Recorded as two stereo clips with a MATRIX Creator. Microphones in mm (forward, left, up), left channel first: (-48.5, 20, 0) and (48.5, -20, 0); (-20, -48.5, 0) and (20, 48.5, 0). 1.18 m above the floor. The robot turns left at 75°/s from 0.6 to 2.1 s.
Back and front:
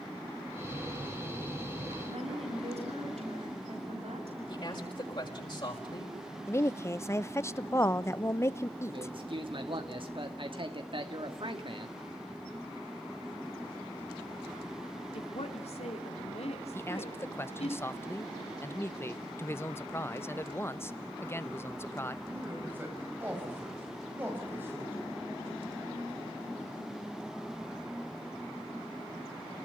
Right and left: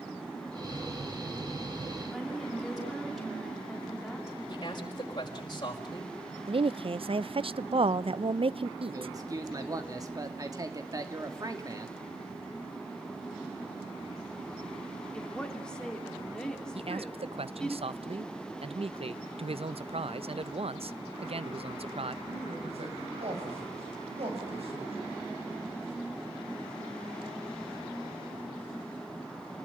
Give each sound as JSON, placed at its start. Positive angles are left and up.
{"t": 2.1, "sound": "a woman speaking", "azimuth_deg": -15, "distance_m": 9.5}
{"t": 4.5, "sound": "a man speaking", "azimuth_deg": -160, "distance_m": 5.5}
{"t": 6.5, "sound": "a woman speaking", "azimuth_deg": 95, "distance_m": 0.7}
{"t": 8.9, "sound": "a man speaking", "azimuth_deg": 10, "distance_m": 2.0}
{"t": 15.1, "sound": "a woman speaking", "azimuth_deg": 165, "distance_m": 3.0}
{"t": 16.8, "sound": "a man speaking", "azimuth_deg": 90, "distance_m": 0.9}
{"t": 22.2, "sound": "a man speaking", "azimuth_deg": 50, "distance_m": 8.5}